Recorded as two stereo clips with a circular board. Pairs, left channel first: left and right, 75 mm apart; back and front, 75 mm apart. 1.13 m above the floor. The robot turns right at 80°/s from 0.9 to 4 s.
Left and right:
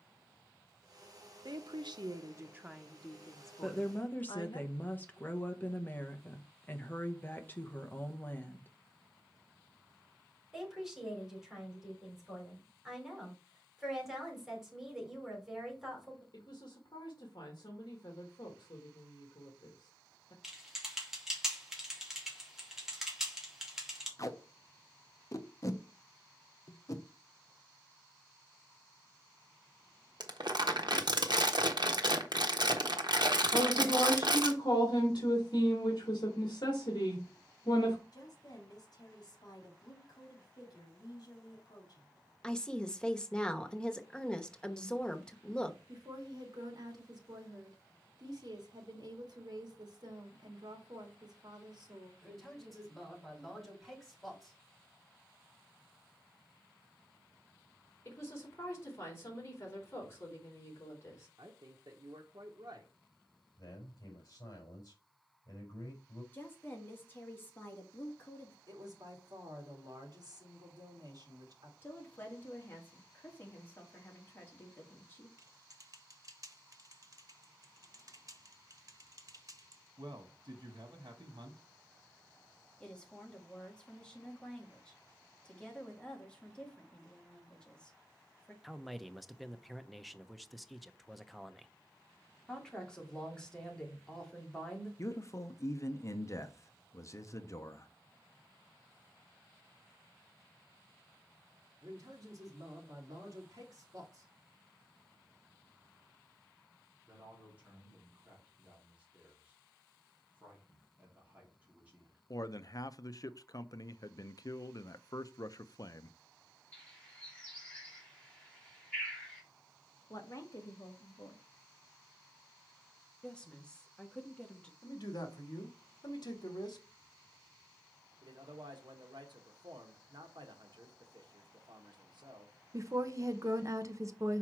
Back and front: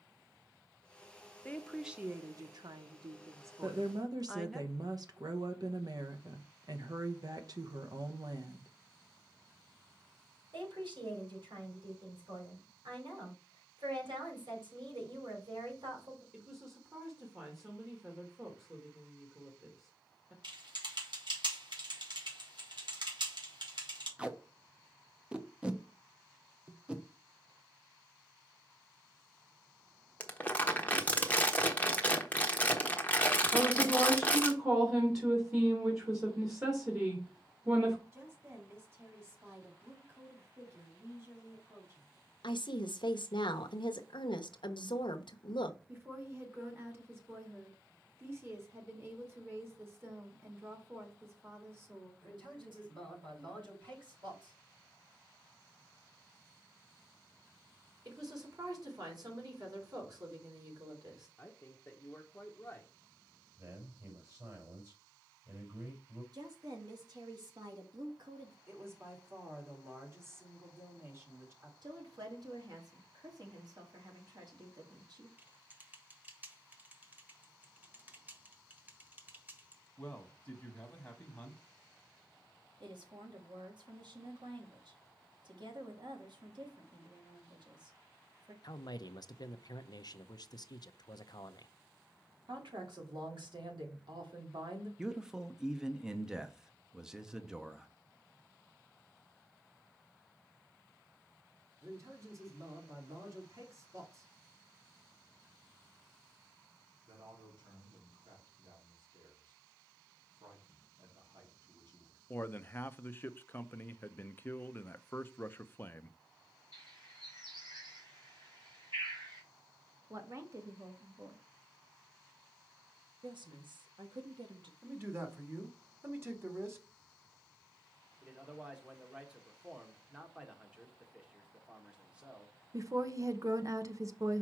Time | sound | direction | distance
1.4 | a woman speaking | 115° right | 0.9 m
3.6 | a woman speaking | 5° right | 1.0 m
10.5 | a woman speaking | 5° right | 4.5 m
16.3 | a woman speaking | 55° left | 1.9 m
20.4 | typing on a keyboard | 5° right | 2.5 m
24.2 | tape being pulled | 70° left | 0.8 m
30.2 | crumpling | 110° right | 1.1 m
33.5 | a woman speaking | 55° left | 2.5 m
38.1 | a woman speaking | 55° left | 3 m
42.4 | a woman speaking | 170° left | 0.9 m
45.9 | a woman speaking | 60° right | 2.5 m
52.2 | a man speaking | straight ahead | 5 m
58.0 | a woman speaking | 35° left | 3.5 m
61.4 | a woman speaking | 105° right | 1.1 m
63.6 | a man speaking | 45° left | 4 m
66.3 | a woman speaking | 25° left | 2.5 m
68.7 | a woman speaking | 60° right | 2.5 m
71.8 | a woman speaking | 30° left | 2.5 m
75.4 | typing on a keyboard | 65° right | 1.3 m
80.0 | a man speaking | 100° right | 1.5 m
82.8 | a woman speaking | 10° left | 2 m
88.6 | a man speaking | straight behind | 0.6 m
92.5 | a woman speaking | 10° left | 2.5 m
95.0 | a man speaking | 75° left | 0.8 m
101.8 | a man speaking | 45° right | 2.5 m
107.1 | a man speaking | 20° right | 3 m
112.3 | a man speaking | 120° left | 0.5 m
116.7 | a bird | 15° left | 4.5 m
120.1 | a woman speaking | 45° left | 1.4 m
123.2 | a woman speaking | 10° left | 1.5 m
124.8 | a man speaking | 60° left | 1.7 m
128.2 | a man speaking | 75° right | 1.6 m
132.7 | a woman speaking | 45° right | 0.8 m